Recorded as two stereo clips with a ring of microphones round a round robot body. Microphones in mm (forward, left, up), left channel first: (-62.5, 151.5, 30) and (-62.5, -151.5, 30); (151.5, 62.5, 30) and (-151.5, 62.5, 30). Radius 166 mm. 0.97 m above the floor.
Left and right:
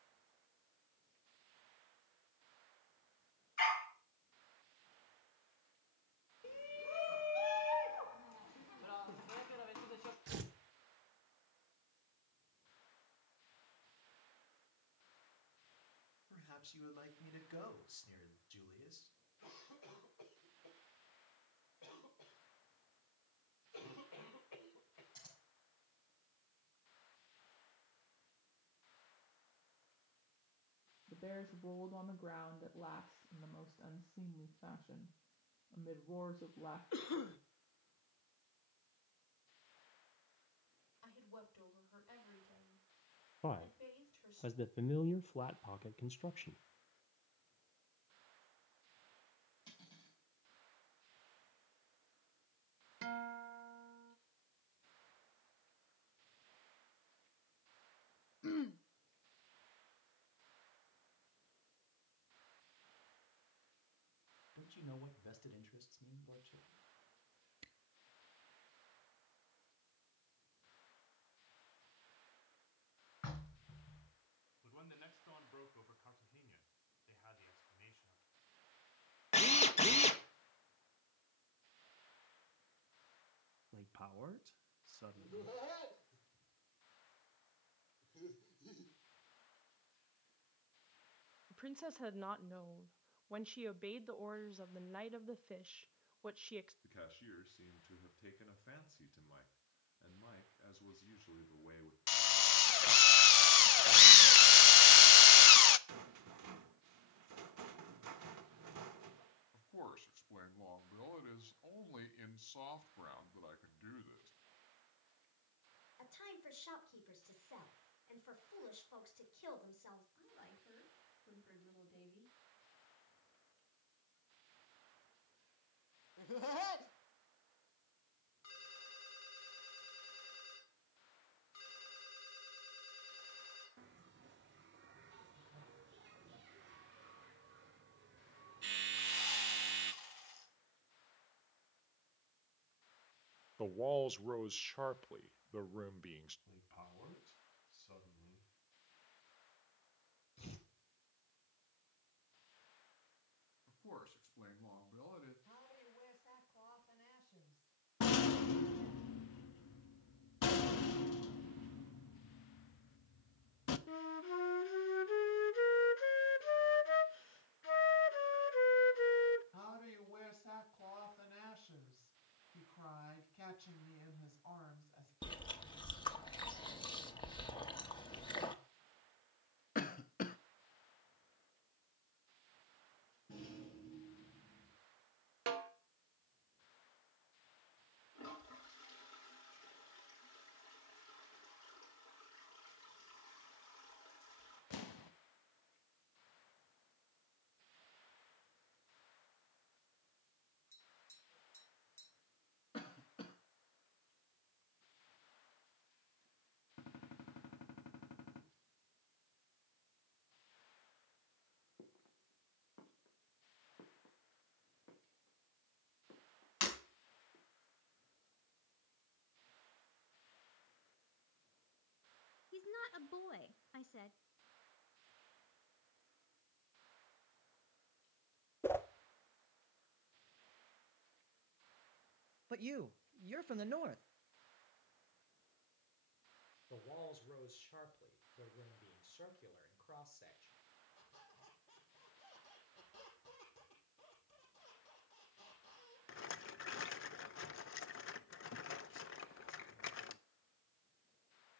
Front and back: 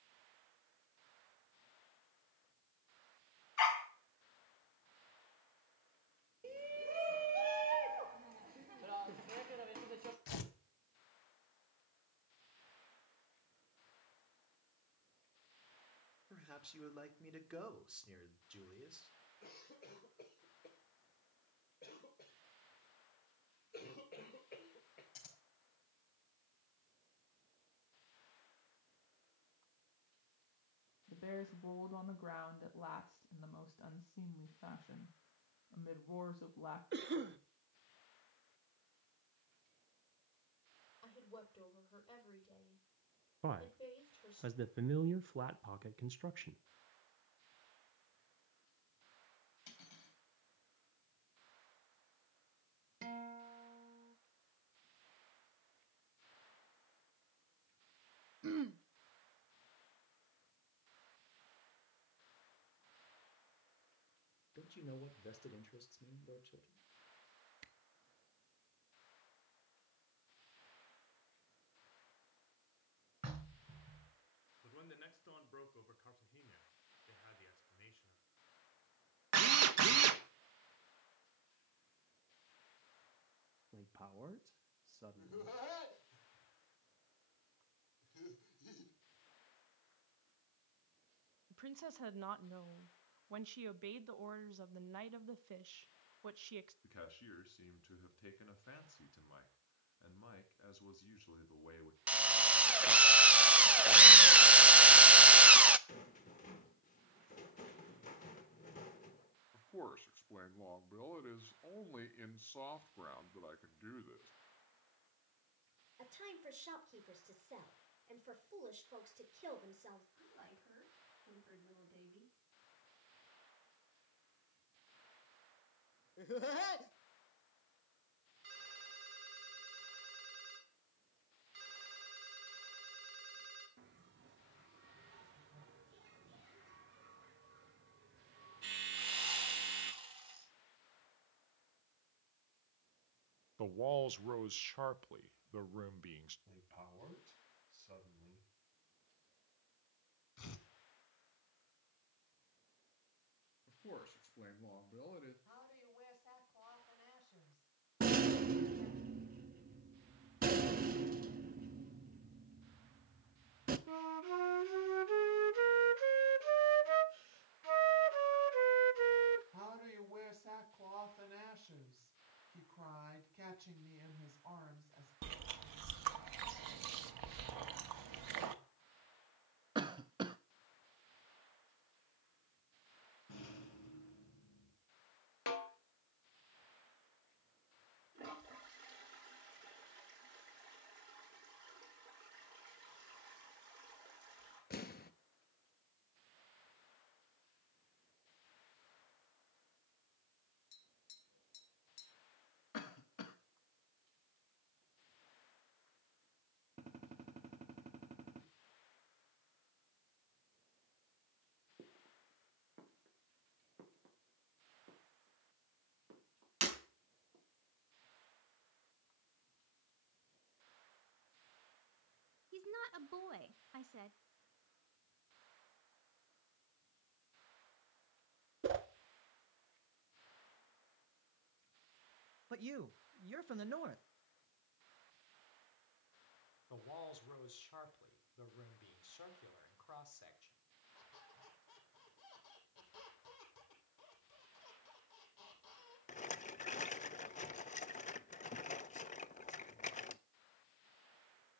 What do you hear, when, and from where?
3.6 s a dog barking: 25° left, 3.5 m
6.4 s a shout: 120° left, 1.7 m
10.3 s tearing paper: 30° right, 1.0 m
16.3 s a man speaking: 95° left, 3.5 m
19.4 s a cough: 60° left, 4 m
25.1 s scissors: 10° left, 5 m
31.1 s a woman speaking: 15° left, 1.3 m
36.9 s a cough: 125° left, 1.7 m
41.0 s a woman speaking: 75° left, 4.5 m
43.4 s a man speaking: 150° left, 0.6 m
49.7 s cutlery clinking: 10° left, 4 m
53.0 s a guitar: 120° right, 0.7 m
58.4 s throat clearing: 135° left, 0.8 m
64.5 s a man speaking: 60° left, 2.5 m
67.6 s a camera shutter: 165° right, 0.8 m
73.2 s knocking: 110° left, 7 m
74.6 s a man speaking: 50° left, 3 m
79.3 s a drill: 155° left, 1.4 m
83.7 s a man speaking: 100° right, 0.8 m
85.2 s laughter: 15° left, 4 m
91.5 s a woman speaking: 175° right, 0.9 m
96.8 s a man speaking: 35° left, 2.5 m
102.1 s a drill: 95° left, 0.7 m
105.9 s a rattle: 65° right, 0.9 m
109.5 s a man speaking: 85° left, 1.7 m
116.0 s a woman speaking: 115° left, 4 m
120.2 s a woman speaking: 140° left, 7.5 m
126.2 s laughter: 55° left, 1.2 m
128.4 s a ringtone: 125° left, 8 m
133.8 s a bell: 135° right, 0.8 m
138.9 s sawing: 105° left, 4 m
143.6 s a man speaking: straight behind, 0.6 m
146.5 s a man speaking: 115° left, 8 m
150.4 s tearing paper: 20° left, 1.6 m
153.7 s a man speaking: 55° left, 2 m
155.4 s a woman speaking: 25° left, 5.5 m
158.0 s a rattle: 115° left, 0.8 m
163.9 s a flute: 145° left, 0.6 m
169.5 s a woman speaking: 120° left, 6 m
175.2 s chewing: 165° left, 1.4 m
179.8 s a cough: 120° left, 0.6 m
183.3 s a rattle: 20° left, 4.5 m
185.5 s a snare drum: 40° right, 2 m
188.2 s a toilet flushing: 125° left, 9 m
194.7 s an explosion: 60° left, 0.9 m
200.7 s tapping: 5° left, 2 m
202.7 s a cough: 15° left, 1.2 m
206.8 s a gunshot: 110° left, 1.6 m
211.8 s footsteps: 120° left, 3.5 m; by 217.4 s 140° left, 8.5 m
216.6 s breaking glass: 110° left, 4 m
222.5 s a woman speaking: 140° left, 0.9 m
228.6 s a whoosh: 170° left, 0.8 m
232.5 s a man speaking: 145° right, 0.6 m
236.7 s a man speaking: 25° left, 2.5 m
240.9 s a squeak: 15° left, 6 m
246.1 s a rattle: 60° left, 0.6 m